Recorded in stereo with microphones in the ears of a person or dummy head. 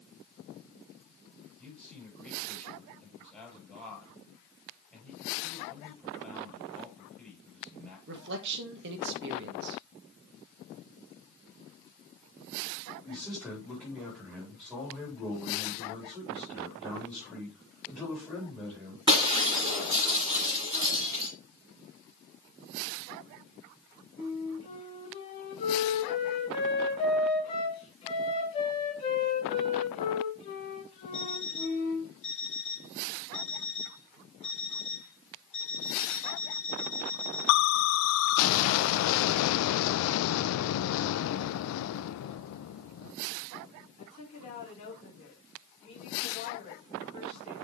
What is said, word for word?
You'd seen a great vision, and it was as a god, and he could see only profound fault and pity was in that. Reflection and experience. The assistant, looking after him, saw him rolling into an uncertain step down the street until a friend met him.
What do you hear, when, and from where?
1.6 s a man speaking: 5° left (ahead or behind), 5.5 m
8.1 s a man speaking: 60° right (ahead or behind), 1.3 m
13.1 s a man speaking: 5° left (ahead or behind), 4 m
19.1 s breaking glass: 15° right (ahead or behind), 2.5 m
24.2 s a flute: 35° left (ahead or behind), 2.5 m
31.1 s an alarm clock: 40° left (ahead or behind), 3.5 m
37.5 s an explosion: 80° left, 0.6 m
44.0 s a woman speaking: 40° left (ahead or behind), 4 m